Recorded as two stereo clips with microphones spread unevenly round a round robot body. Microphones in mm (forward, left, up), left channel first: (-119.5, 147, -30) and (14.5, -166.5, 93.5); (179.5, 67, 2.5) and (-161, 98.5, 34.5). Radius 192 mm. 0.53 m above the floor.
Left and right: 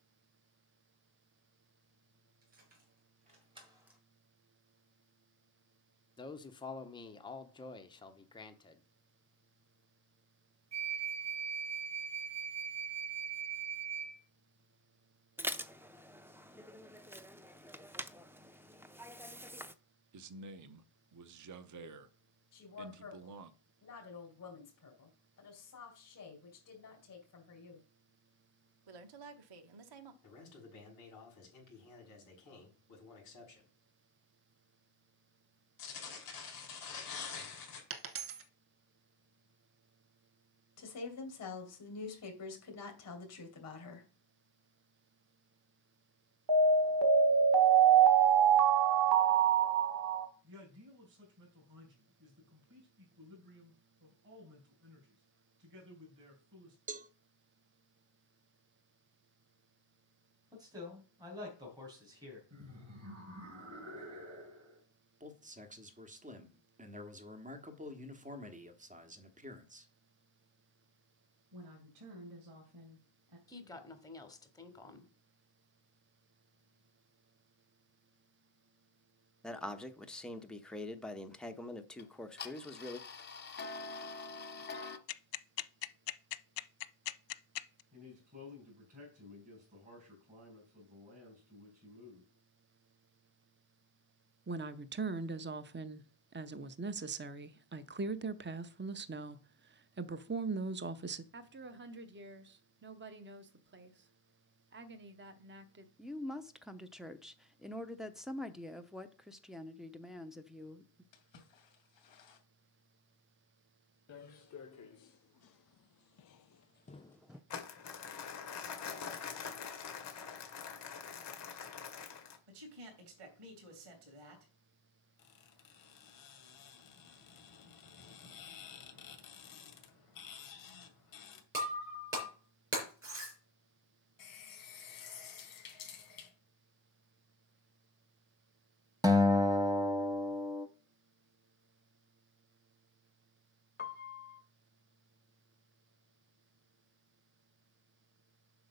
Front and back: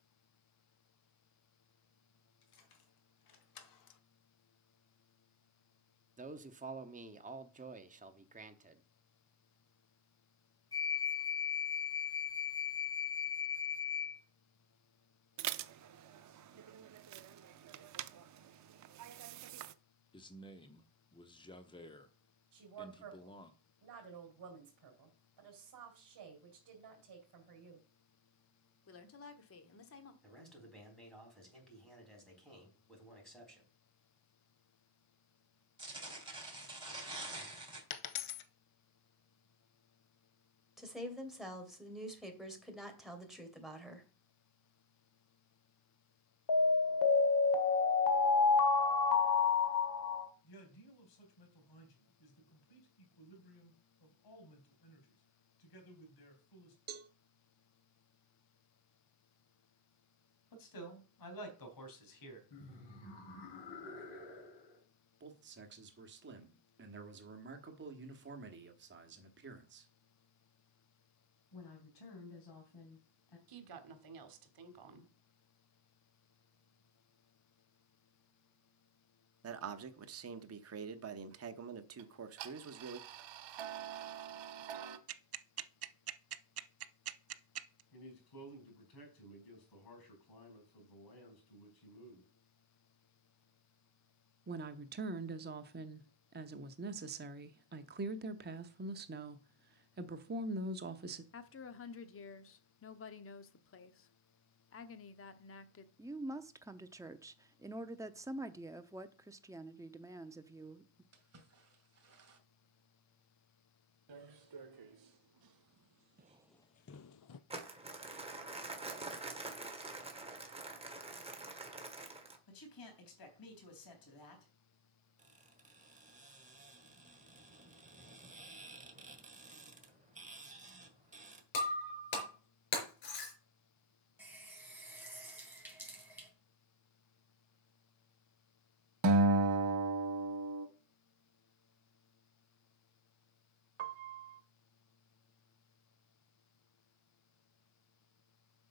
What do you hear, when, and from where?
2.4 s keys jangling: straight ahead, 3 m; by 4.0 s 35° left, 0.9 m
6.2 s a man speaking: 115° left, 0.9 m
10.7 s a flute: 30° left, 0.7 m
15.4 s dishes clattering: 170° right, 0.5 m
20.1 s a man speaking: 50° right, 0.7 m
22.5 s a woman speaking: 150° left, 3 m
28.9 s a woman speaking: 40° right, 1.2 m
30.2 s a man speaking: 80° left, 4.5 m
35.8 s tearing paper: 95° left, 4.5 m
37.9 s a dropped coin: 35° right, 0.8 m
40.8 s a woman speaking: 85° left, 2.5 m
46.5 s an alarm: 30° right, 1.5 m
50.4 s a man speaking: straight ahead, 4 m
56.9 s a cowbell: 155° right, 0.6 m
60.5 s a man speaking: 15° left, 3 m
62.5 s laughter: 5° right, 5 m
65.2 s a man speaking: 155° right, 1.3 m
71.5 s a woman speaking: 20° right, 3 m
73.5 s a woman speaking: 175° left, 1.7 m
79.4 s a man speaking: 165° left, 0.9 m
82.0 s ticking: straight behind, 1.2 m
85.1 s ticking: 135° left, 0.6 m
87.9 s a man speaking: 5° left, 5 m
94.5 s a woman speaking: 140° right, 0.7 m
101.3 s a woman speaking: 5° left, 0.9 m
106.0 s a woman speaking: 95° left, 0.6 m
111.1 s a splash: 125° left, 2.5 m
114.1 s footsteps: 160° left, 2 m; by 117.4 s straight ahead, 0.8 m
117.5 s crumpling: 100° left, 1.8 m
122.5 s a man speaking: 35° right, 3.5 m
125.2 s a squeak: 105° left, 1.9 m
131.5 s breaking glass: 15° left, 4 m
134.2 s a running tap: 90° left, 3 m
139.0 s a guitar: 140° right, 0.7 m
143.8 s a piano: straight behind, 0.7 m